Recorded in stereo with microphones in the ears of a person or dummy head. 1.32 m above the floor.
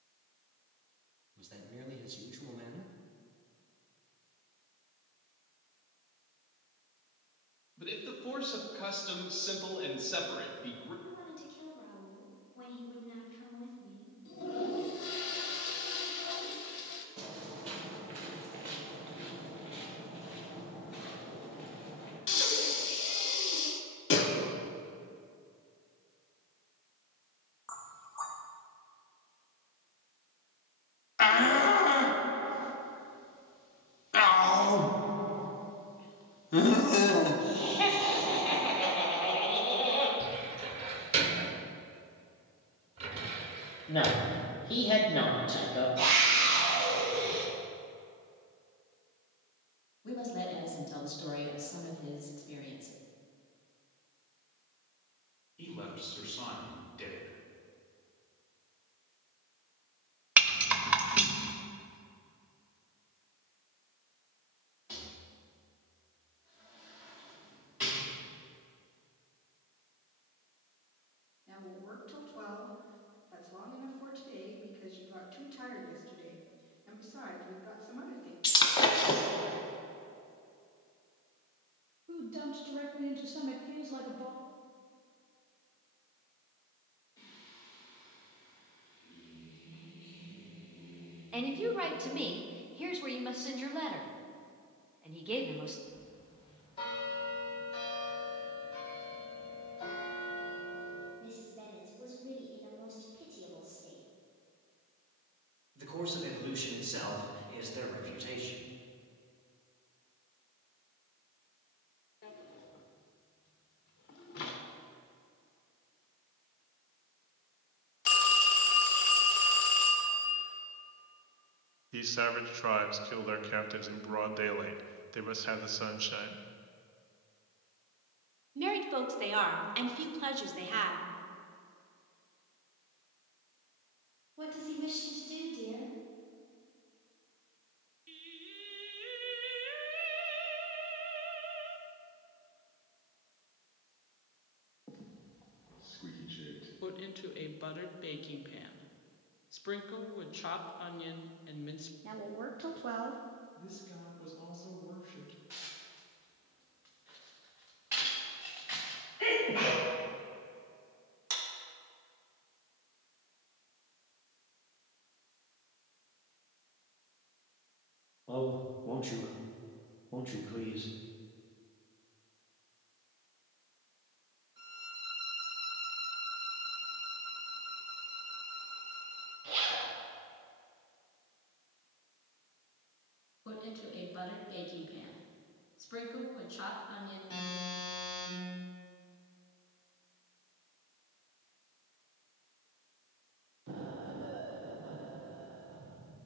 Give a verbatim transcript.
Was that merely his usual manner? But if the force of custom, simple and separate, be great. I wanted to kill Raoul when he would not come with me. Ah! Ow! Ah! No, he had not, Tycho. We must let Edison tell the story of some of his experiences. He left Sir Simon dead. Now we'll work till twelve. That's long enough for today because you got too tired yesterday. And besides, we've got some other things. Who dumps directly into stomach feels like a ball. And if you write to me, here's where you must send your letter. And he gave the most... Missus Bennet was really in a most pitiable state. The course of evolution itself is their refutation. These savage tribes kill their captives in broad daylight. They must have the sunshine. Married folks they are, and few pleasures they have. What does he wish you to do, dear? Squeaky cheeked. Put into a buttered baking pan. Sprinkle with chopped onion and minced. Now we'll work till twelve. This god was also worshipped. Oh, won't you? Won't you please? Put into a buttered baking pan. Sprinkle with chopped onion.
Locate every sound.
1.4 s a man speaking: 45° right (ahead or behind), 1.6 m
7.8 s a man speaking: 5° left (ahead or behind), 1.2 m
11.0 s a woman speaking: 45° left (ahead or behind), 2 m
14.2 s a toilet flushing: 60° left (ahead or behind), 0.7 m
17.2 s footsteps: 40° right (ahead or behind), 2 m; by 22.2 s 10° left (ahead or behind), 1.7 m
22.3 s breathing: 55° left (ahead or behind), 0.9 m
27.7 s knocking: 10° left (ahead or behind), 1.0 m
31.2 s a shout: 45° left (ahead or behind), 0.7 m
37.4 s laughter: 5° left (ahead or behind), 2 m
40.2 s a cupboard door: 30° right (ahead or behind), 1.0 m
43.9 s a man speaking: 20° left (ahead or behind), 0.9 m
46.0 s a scream: 70° right (ahead or behind), 1.8 m
50.0 s a woman speaking: 50° left (ahead or behind), 2 m
55.6 s a man speaking: 5° left (ahead or behind), 2 m
60.4 s a rattle: 10° right (ahead or behind), 0.6 m
64.9 s a rattle: 10° right (ahead or behind), 0.9 m
71.5 s a woman speaking: 5° right (ahead or behind), 2.5 m
78.4 s breaking glass: 20° left (ahead or behind), 0.6 m
82.1 s a woman speaking: 40° right (ahead or behind), 0.7 m
87.2 s singing: 15° left (ahead or behind), 2.0 m
91.3 s a woman speaking: 10° right (ahead or behind), 0.8 m
95.9 s a bell: 25° left (ahead or behind), 1.0 m
101.2 s a woman speaking: 35° right (ahead or behind), 1.2 m
105.8 s a man speaking: 60° right (ahead or behind), 1.8 m
112.2 s a drawer: 45° left (ahead or behind), 0.7 m
118.0 s a phone ringing: 40° left (ahead or behind), 0.6 m
121.9 s a man speaking: 80° right, 0.5 m
128.6 s a woman speaking: 40° right (ahead or behind), 0.8 m
134.4 s a woman speaking: 35° right (ahead or behind), 2.5 m
138.1 s singing: 45° right (ahead or behind), 0.5 m
144.9 s a squeak: 10° left (ahead or behind), 0.9 m
146.8 s a woman speaking: 55° left (ahead or behind), 0.5 m
152.0 s a woman speaking: 50° right (ahead or behind), 0.6 m
153.6 s a woman speaking: 40° left (ahead or behind), 2 m
155.5 s dishes clattering: 15° right (ahead or behind), 1.1 m
159.2 s a sneeze: 25° left (ahead or behind), 1.1 m
161.3 s a clap: 60° right (ahead or behind), 1.2 m
168.3 s a man speaking: 10° left (ahead or behind), 0.8 m
174.6 s a violin: 30° right (ahead or behind), 0.8 m
179.4 s a zipper: 35° right (ahead or behind), 2 m
183.4 s a woman speaking: 60° left (ahead or behind), 1.7 m
187.3 s an alarm: 20° left (ahead or behind), 2.0 m
193.7 s an explosion: 70° right (ahead or behind), 0.6 m